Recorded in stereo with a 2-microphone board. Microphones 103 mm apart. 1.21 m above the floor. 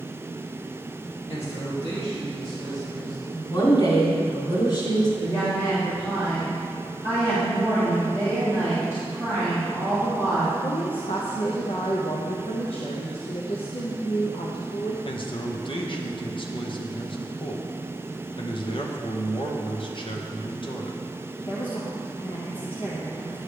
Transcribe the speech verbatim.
One day, the little shoes of the young man replied, I am mourning day and night, crying all the while. It's fascinated by walking from the church to a distant view article. Hence the rotation takes place against the pole, and is therefore more or less checked in return. There was one, and I can see terrible.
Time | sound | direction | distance
1.3 | a man speaking | 75° left (ahead or behind) | 2 m
3.3 | a woman speaking | 45° left (ahead or behind) | 2.5 m
5.2 | a woman speaking | 35° left (ahead or behind) | 2.5 m
10.6 | a woman speaking | 65° left (ahead or behind) | 0.8 m
15.1 | a man speaking | 55° left (ahead or behind) | 1.0 m
21.4 | a woman speaking | 50° left (ahead or behind) | 1.0 m